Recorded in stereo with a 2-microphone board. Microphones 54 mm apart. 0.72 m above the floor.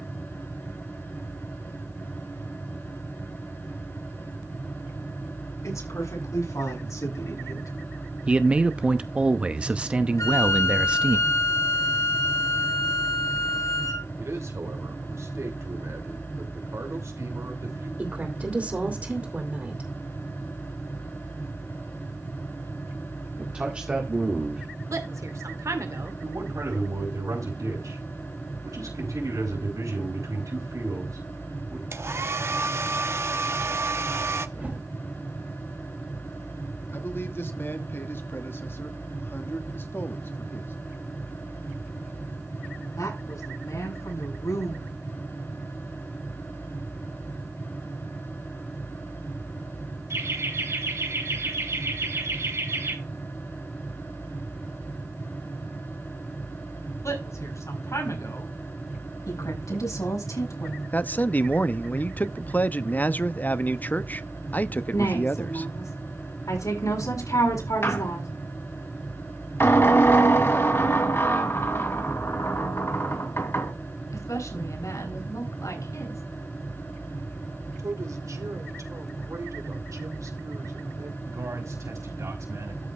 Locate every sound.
5.6 s a woman speaking: 65° left (ahead or behind), 5.5 m; by 7.8 s 80° left, 7 m
8.3 s a man speaking: 20° right (ahead or behind), 0.7 m
10.2 s a flute: 70° left (ahead or behind), 3 m
14.2 s a man speaking: 60° right (ahead or behind), 3.5 m
18.0 s a woman speaking: 30° right (ahead or behind), 2 m
23.4 s a man speaking: 20° right (ahead or behind), 1.9 m
24.9 s a woman speaking: 65° right (ahead or behind), 2.5 m
26.2 s a man speaking: 80° right, 4.5 m
31.9 s a hair dryer: 50° right (ahead or behind), 0.7 m
34.6 s a whoosh: 30° right (ahead or behind), 3 m
36.9 s a man speaking: 45° left (ahead or behind), 1.4 m
43.0 s a woman speaking: 85° left, 7 m
50.1 s laughter: 60° right (ahead or behind), 4 m
57.0 s a woman speaking: 65° left (ahead or behind), 6.5 m
59.3 s a woman speaking: 80° left, 5 m
60.9 s a man speaking: 30° left (ahead or behind), 0.6 m
64.9 s a woman speaking: 80° left, 7.5 m
67.8 s a squeak: 50° left (ahead or behind), 2 m
74.1 s a woman speaking: 75° left (ahead or behind), 7 m
77.8 s a woman speaking: 70° right (ahead or behind), 2 m
81.2 s a man speaking: 65° right (ahead or behind), 5 m